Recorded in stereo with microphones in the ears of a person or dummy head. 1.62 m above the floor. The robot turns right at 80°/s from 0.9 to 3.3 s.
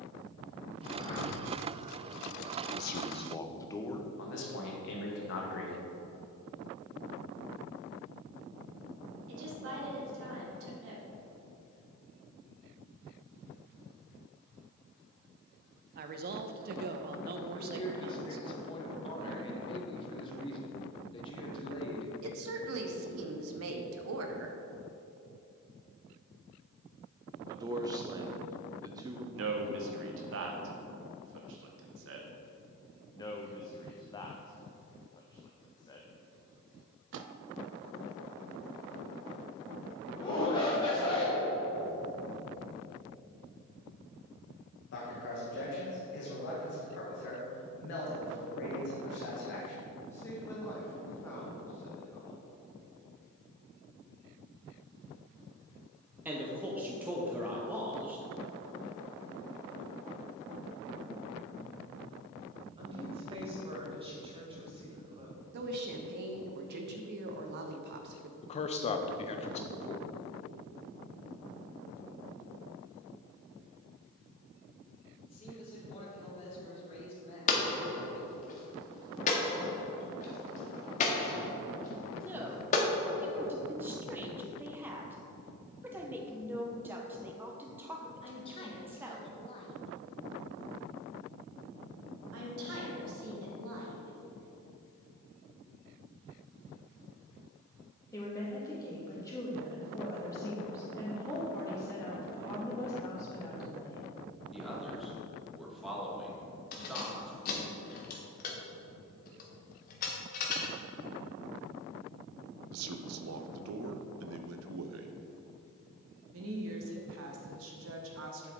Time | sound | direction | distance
1.0 | a whoosh | 35° left (ahead or behind) | 3 m
2.8 | a man speaking | 125° left | 0.6 m
4.2 | a man speaking | 60° left (ahead or behind) | 1.7 m
9.3 | a woman speaking | 65° right (ahead or behind) | 1.5 m
15.9 | a man speaking | 50° right (ahead or behind) | 0.5 m
17.5 | a man speaking | 35° left (ahead or behind) | 1.3 m
22.2 | a woman speaking | 80° right | 1.0 m
27.5 | a man speaking | 25° right (ahead or behind) | 0.7 m
29.3 | a man speaking | 70° right (ahead or behind) | 1.1 m
33.1 | a man speaking | 15° left (ahead or behind) | 0.5 m
37.1 | a splash | 60° right (ahead or behind) | 0.6 m
40.2 | a shout | 15° left (ahead or behind) | 2 m
44.9 | a man speaking | 55° left (ahead or behind) | 1.4 m
50.1 | a man speaking | 5° left (ahead or behind) | 2 m
56.2 | a man speaking | 5° right (ahead or behind) | 1.0 m
62.8 | a woman speaking | 35° right (ahead or behind) | 1.3 m
65.5 | a woman speaking | 60° right (ahead or behind) | 0.8 m
68.4 | a man speaking | 25° left (ahead or behind) | 0.6 m
75.2 | a man speaking | 40° left (ahead or behind) | 2.5 m
77.5 | hammering | 45° left (ahead or behind) | 1.7 m
82.2 | a woman speaking | 10° right (ahead or behind) | 1.2 m
88.2 | a woman speaking | 35° left (ahead or behind) | 1.6 m
92.3 | a woman speaking | 85° right | 1.7 m
98.1 | a woman speaking | 25° left (ahead or behind) | 2.5 m
104.5 | a man speaking | 5° left (ahead or behind) | 1.9 m
106.7 | keys jangling | 55° left (ahead or behind) | 1.2 m
112.7 | a man speaking | 85° right | 0.7 m
116.3 | a woman speaking | 75° right (ahead or behind) | 1.2 m